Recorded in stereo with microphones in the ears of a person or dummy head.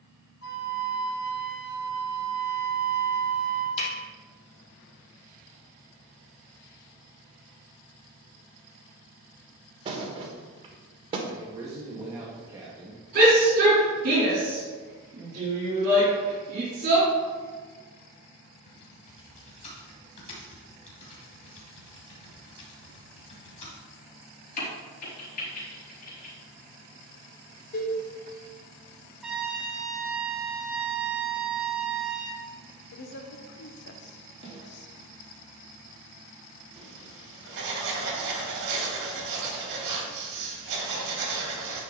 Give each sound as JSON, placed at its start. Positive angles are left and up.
{"t": 0.4, "sound": "a flute", "side_deg": 70, "distance_m": 4.0}
{"t": 3.8, "sound": "breaking glass", "side_deg": 35, "distance_m": 3.5}
{"t": 9.8, "sound": "a thud", "side_deg": -30, "distance_m": 1.4}
{"t": 11.3, "sound": "a man speaking", "side_deg": -15, "distance_m": 1.8}
{"t": 13.2, "sound": "a shout", "side_deg": -50, "distance_m": 3.5}
{"t": 18.7, "sound": "typing on a keyboard", "side_deg": 40, "distance_m": 2.0}
{"t": 24.6, "sound": "a crack", "side_deg": 50, "distance_m": 3.0}
{"t": 27.7, "sound": "a cowbell", "side_deg": 60, "distance_m": 2.5}
{"t": 29.2, "sound": "a trumpet", "side_deg": -5, "distance_m": 2.5}
{"t": 32.9, "sound": "a woman speaking", "side_deg": 60, "distance_m": 1.1}
{"t": 34.4, "sound": "a snare drum", "side_deg": -35, "distance_m": 3.0}
{"t": 36.7, "sound": "writing", "side_deg": -60, "distance_m": 2.5}